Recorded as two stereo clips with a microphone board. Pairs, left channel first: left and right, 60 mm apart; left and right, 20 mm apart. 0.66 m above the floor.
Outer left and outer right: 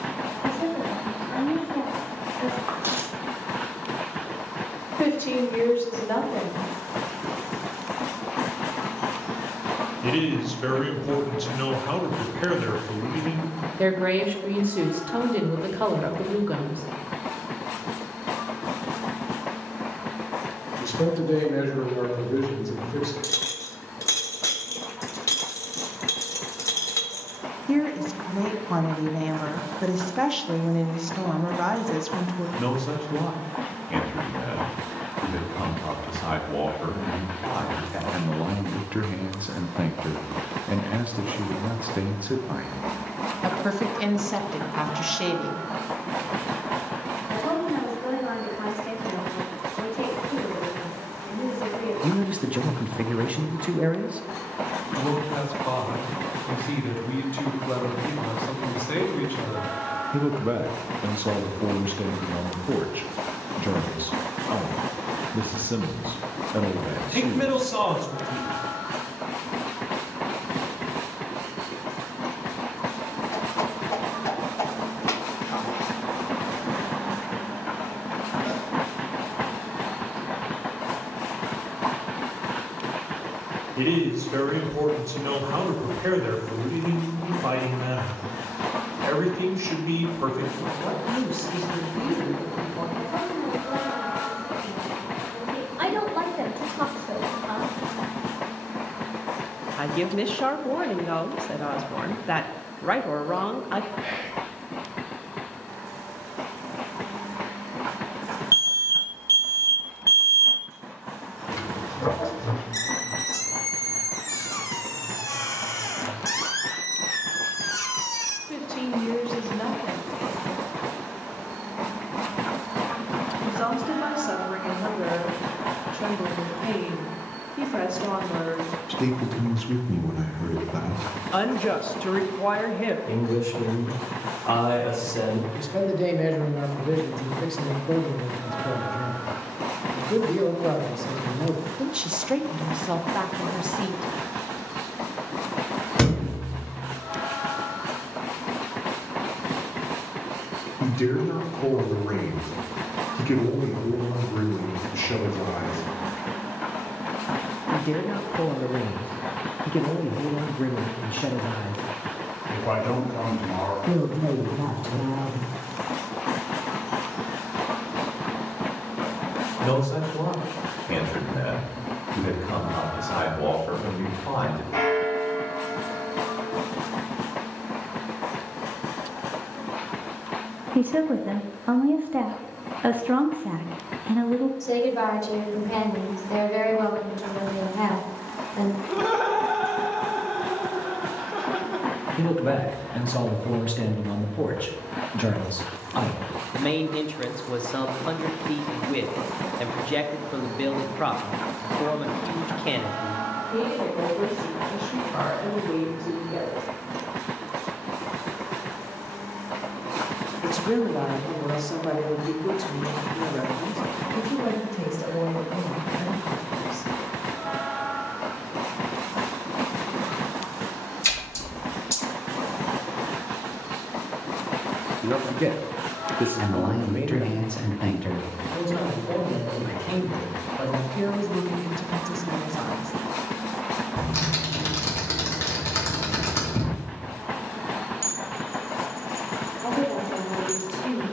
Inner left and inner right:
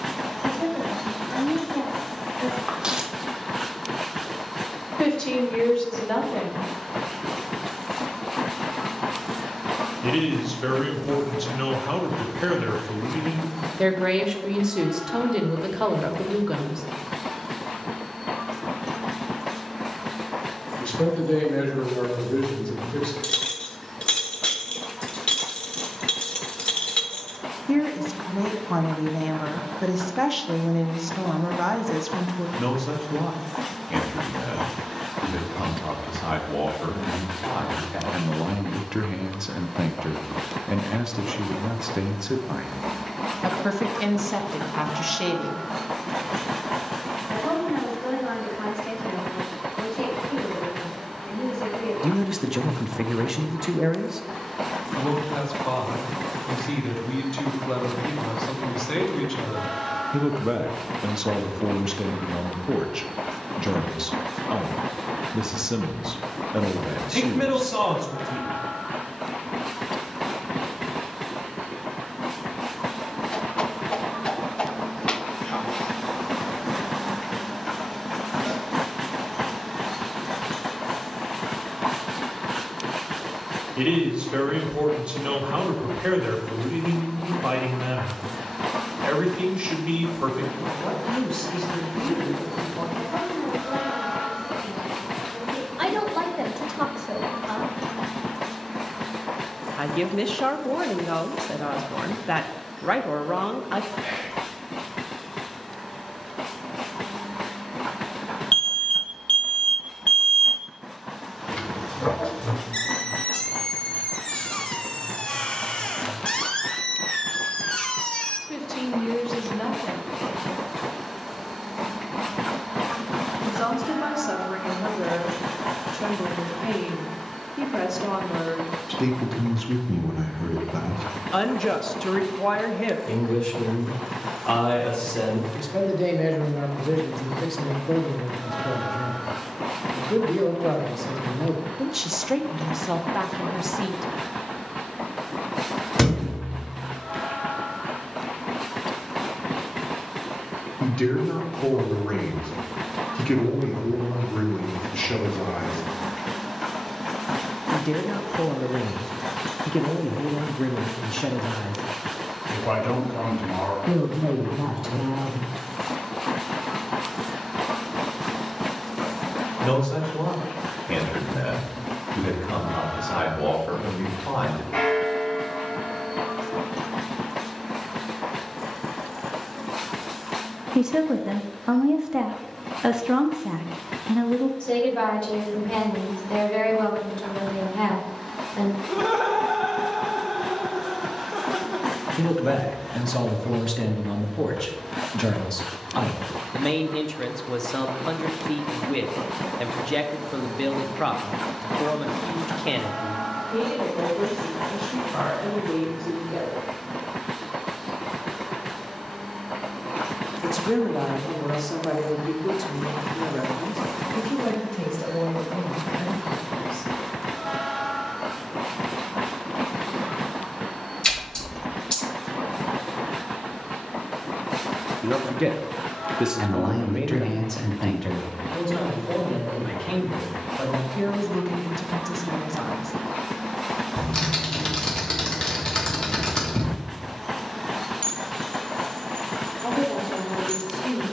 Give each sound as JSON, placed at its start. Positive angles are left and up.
{"t": 0.4, "sound": "a woman speaking", "side_deg": 50, "distance_m": 3.5}
{"t": 2.7, "sound": "footsteps", "side_deg": -45, "distance_m": 1.0}
{"t": 5.0, "sound": "a woman speaking", "side_deg": 40, "distance_m": 1.5}
{"t": 10.0, "sound": "a man speaking", "side_deg": 5, "distance_m": 1.0}
{"t": 13.8, "sound": "a woman speaking", "side_deg": -35, "distance_m": 1.0}
{"t": 20.8, "sound": "a man speaking", "side_deg": 65, "distance_m": 2.0}
{"t": 23.2, "sound": "a clink", "side_deg": 60, "distance_m": 0.8}
{"t": 27.7, "sound": "a woman speaking", "side_deg": -5, "distance_m": 0.6}
{"t": 32.6, "sound": "a man speaking", "side_deg": 15, "distance_m": 1.1}
{"t": 38.1, "sound": "a man speaking", "side_deg": -25, "distance_m": 0.6}
{"t": 43.4, "sound": "a woman speaking", "side_deg": -10, "distance_m": 0.7}
{"t": 47.3, "sound": "a woman speaking", "side_deg": 40, "distance_m": 3.0}
{"t": 52.0, "sound": "a man speaking", "side_deg": -20, "distance_m": 0.5}
{"t": 55.0, "sound": "a man speaking", "side_deg": 35, "distance_m": 1.3}
{"t": 60.1, "sound": "a man speaking", "side_deg": -35, "distance_m": 0.6}
{"t": 67.1, "sound": "a man speaking", "side_deg": -5, "distance_m": 1.3}
{"t": 73.3, "sound": "a whoosh", "side_deg": 55, "distance_m": 0.5}
{"t": 78.5, "sound": "a snare drum", "side_deg": 25, "distance_m": 2.5}
{"t": 81.8, "sound": "a pop", "side_deg": 25, "distance_m": 1.4}
{"t": 83.8, "sound": "a man speaking", "side_deg": -65, "distance_m": 1.3}
{"t": 90.6, "sound": "a woman speaking", "side_deg": 40, "distance_m": 3.0}
{"t": 93.0, "sound": "a woman speaking", "side_deg": 70, "distance_m": 3.0}
{"t": 95.8, "sound": "a woman speaking", "side_deg": -30, "distance_m": 0.7}
{"t": 99.8, "sound": "a woman speaking", "side_deg": 15, "distance_m": 0.6}
{"t": 104.0, "sound": "whispering", "side_deg": 0, "distance_m": 1.0}
{"t": 108.5, "sound": "an alarm", "side_deg": 60, "distance_m": 1.1}
{"t": 111.5, "sound": "a squeak", "side_deg": 70, "distance_m": 0.7}
{"t": 118.5, "sound": "a woman speaking", "side_deg": 20, "distance_m": 0.8}
{"t": 123.4, "sound": "a woman speaking", "side_deg": -15, "distance_m": 1.1}
{"t": 128.9, "sound": "a man speaking", "side_deg": 0, "distance_m": 0.9}
{"t": 131.3, "sound": "a woman speaking", "side_deg": 25, "distance_m": 0.6}
{"t": 133.1, "sound": "a man speaking", "side_deg": 65, "distance_m": 1.7}
{"t": 135.6, "sound": "a man speaking", "side_deg": 10, "distance_m": 1.2}
{"t": 141.8, "sound": "a woman speaking", "side_deg": -15, "distance_m": 0.6}
{"t": 146.0, "sound": "a thud", "side_deg": 15, "distance_m": 1.0}
{"t": 150.8, "sound": "a man speaking", "side_deg": 60, "distance_m": 1.6}
{"t": 157.7, "sound": "a man speaking", "side_deg": 35, "distance_m": 0.6}
{"t": 162.5, "sound": "a man speaking", "side_deg": 40, "distance_m": 2.5}
{"t": 163.9, "sound": "a woman speaking", "side_deg": -25, "distance_m": 0.7}
{"t": 169.6, "sound": "a man speaking", "side_deg": 55, "distance_m": 1.8}
{"t": 174.7, "sound": "a bell", "side_deg": 60, "distance_m": 1.8}
{"t": 180.8, "sound": "a woman speaking", "side_deg": -30, "distance_m": 0.6}
{"t": 184.6, "sound": "a woman speaking", "side_deg": 65, "distance_m": 2.0}
{"t": 188.9, "sound": "laughter", "side_deg": 5, "distance_m": 1.6}
{"t": 192.2, "sound": "a man speaking", "side_deg": 30, "distance_m": 1.1}
{"t": 196.5, "sound": "a man speaking", "side_deg": 25, "distance_m": 0.7}
{"t": 203.5, "sound": "a woman speaking", "side_deg": 25, "distance_m": 2.5}
{"t": 210.4, "sound": "a woman speaking", "side_deg": 5, "distance_m": 1.1}
{"t": 214.1, "sound": "a woman speaking", "side_deg": 65, "distance_m": 3.5}
{"t": 221.0, "sound": "a splash", "side_deg": 50, "distance_m": 1.4}
{"t": 225.0, "sound": "a man speaking", "side_deg": -35, "distance_m": 0.6}
{"t": 226.4, "sound": "a man speaking", "side_deg": 20, "distance_m": 1.2}
{"t": 228.5, "sound": "a man speaking", "side_deg": 55, "distance_m": 2.5}
{"t": 230.9, "sound": "a woman speaking", "side_deg": 10, "distance_m": 0.9}
{"t": 234.0, "sound": "typing on a keyboard", "side_deg": 50, "distance_m": 1.5}
{"t": 238.0, "sound": "dishes clattering", "side_deg": 55, "distance_m": 0.8}
{"t": 239.6, "sound": "a woman speaking", "side_deg": 75, "distance_m": 2.0}